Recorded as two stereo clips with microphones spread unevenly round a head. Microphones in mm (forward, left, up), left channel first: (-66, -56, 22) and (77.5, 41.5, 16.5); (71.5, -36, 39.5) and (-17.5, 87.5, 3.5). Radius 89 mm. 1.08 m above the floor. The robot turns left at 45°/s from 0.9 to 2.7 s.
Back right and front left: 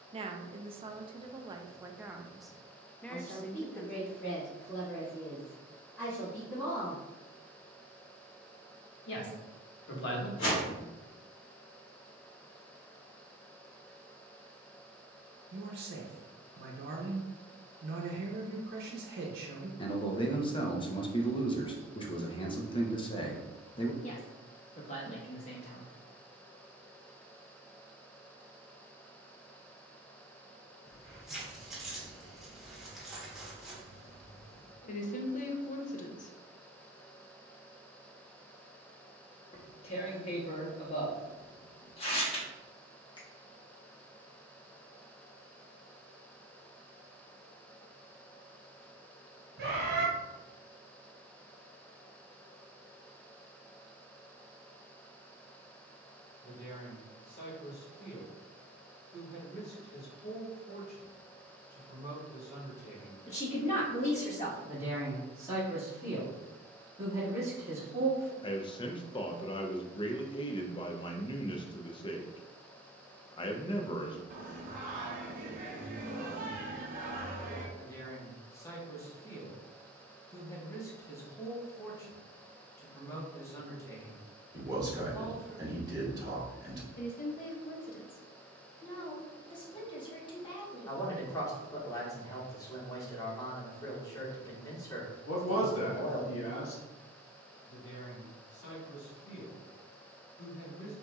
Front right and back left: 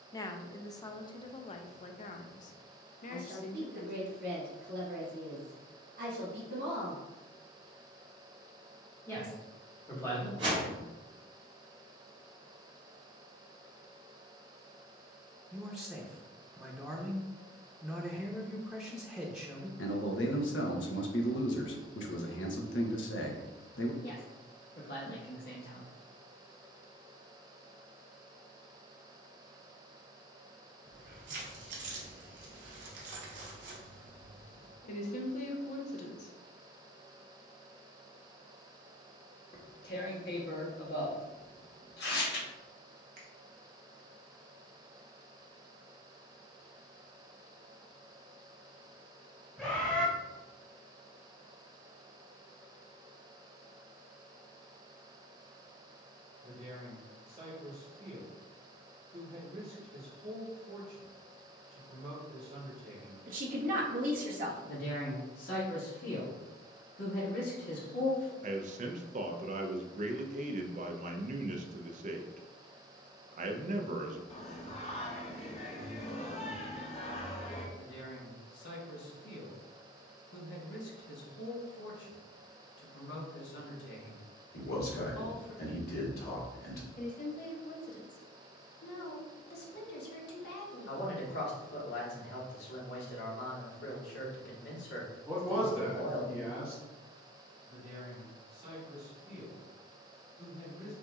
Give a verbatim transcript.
Now, in the solitude of a life like ours, I shall marriage meet the great Fred, clever as he is. I shall beat them all. Yes. replied the boy. You are safe, my darling. Not a hair of your precious head shall be... And although they themselves must be the losers, which was a handsome thing to say, they... Yes, replied Link in the same tone. It is simply a coincidence. Tearing paper above. The daring Cypress Field, who had risked his whole fortune to promote this undertaking. But she could not release herself. The daring Cypress Field, who had risked his whole... I have since thought that I was greatly aided by my newness to this age. I have never as a... The daring Cypress Field, who had risked his whole fortune to promote this undertaking. He was Skybolt, and he did talk and... It is simply a coincidence. No, the splinters hurt too badly. I wanted to cross the footlights and help the slim-waisted Armand in the frilled shirt to convince her. What was that? Loyalty. He asked. The daring Cypress Field, who had risked...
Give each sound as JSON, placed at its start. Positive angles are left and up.
{"t": 0.1, "sound": "a woman speaking", "azimuth_deg": 15, "distance_m": 0.5}
{"t": 3.1, "sound": "a woman speaking", "azimuth_deg": 130, "distance_m": 2.0}
{"t": 9.1, "sound": "a woman speaking", "azimuth_deg": -135, "distance_m": 1.3}
{"t": 10.4, "sound": "a whoosh", "azimuth_deg": -165, "distance_m": 1.6}
{"t": 15.5, "sound": "a man speaking", "azimuth_deg": 45, "distance_m": 0.7}
{"t": 19.8, "sound": "a man speaking", "azimuth_deg": -80, "distance_m": 0.8}
{"t": 24.0, "sound": "a woman speaking", "azimuth_deg": -95, "distance_m": 1.0}
{"t": 30.9, "sound": "keys jangling", "azimuth_deg": 120, "distance_m": 1.1}
{"t": 34.8, "sound": "a woman speaking", "azimuth_deg": -105, "distance_m": 0.7}
{"t": 39.5, "sound": "tearing paper", "azimuth_deg": -90, "distance_m": 1.1}
{"t": 43.2, "sound": "a finger snap", "azimuth_deg": 150, "distance_m": 1.1}
{"t": 49.6, "sound": "a bird", "azimuth_deg": 20, "distance_m": 1.3}
{"t": 56.4, "sound": "a man speaking", "azimuth_deg": 175, "distance_m": 1.9}
{"t": 63.3, "sound": "a woman speaking", "azimuth_deg": 160, "distance_m": 1.3}
{"t": 64.7, "sound": "a man speaking", "azimuth_deg": -40, "distance_m": 2.0}
{"t": 68.4, "sound": "a man speaking", "azimuth_deg": 150, "distance_m": 0.5}
{"t": 74.3, "sound": "singing", "azimuth_deg": 0, "distance_m": 0.9}
{"t": 77.8, "sound": "a man speaking", "azimuth_deg": -70, "distance_m": 1.3}
{"t": 84.5, "sound": "a man speaking", "azimuth_deg": -35, "distance_m": 1.8}
{"t": 86.9, "sound": "a woman speaking", "azimuth_deg": -105, "distance_m": 0.9}
{"t": 88.8, "sound": "a woman speaking", "azimuth_deg": -85, "distance_m": 1.2}
{"t": 90.9, "sound": "a man speaking", "azimuth_deg": -75, "distance_m": 1.5}
{"t": 95.3, "sound": "a man speaking", "azimuth_deg": -150, "distance_m": 1.6}
{"t": 97.7, "sound": "a man speaking", "azimuth_deg": -165, "distance_m": 2.0}